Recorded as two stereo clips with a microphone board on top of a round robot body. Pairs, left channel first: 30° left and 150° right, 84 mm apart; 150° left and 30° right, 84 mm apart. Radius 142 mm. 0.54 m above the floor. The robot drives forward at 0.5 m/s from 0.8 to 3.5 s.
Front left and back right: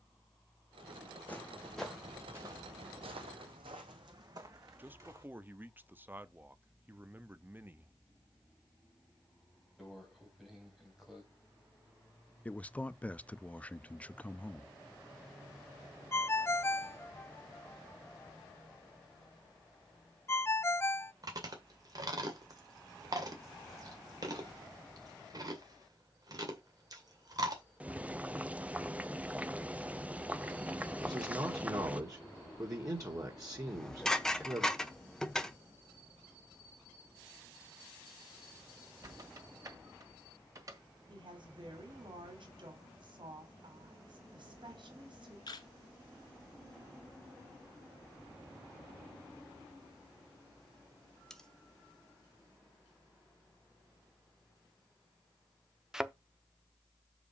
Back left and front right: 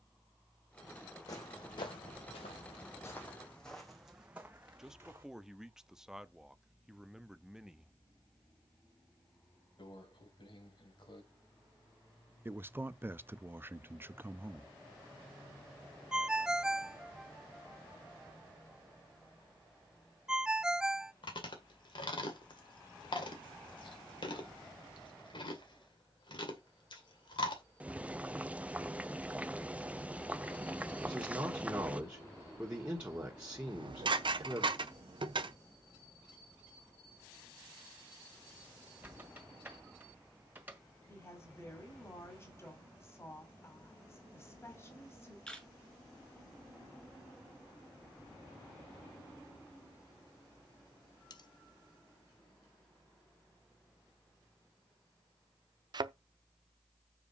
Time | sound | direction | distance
1.3 | footsteps | 100° left | 1.3 m
4.8 | a man speaking | 110° right | 0.9 m
9.8 | a microwave | 120° left | 3 m
12.4 | a man speaking | 20° right | 0.6 m
16.1 | a ringtone | 40° left | 0.6 m
21.2 | chewing | 170° left | 2.5 m
27.8 | boiling | 90° right | 0.7 m
31.0 | a man speaking | 105° right | 1.7 m
33.7 | dishes clattering | 55° right | 1.0 m
39.0 | a squeak | 100° right | 1.8 m
41.1 | a woman speaking | 155° right | 2.5 m
45.5 | a camera shutter | 70° left | 2 m
51.3 | cutlery clinking | 115° left | 0.9 m
55.9 | a thud | 65° right | 0.6 m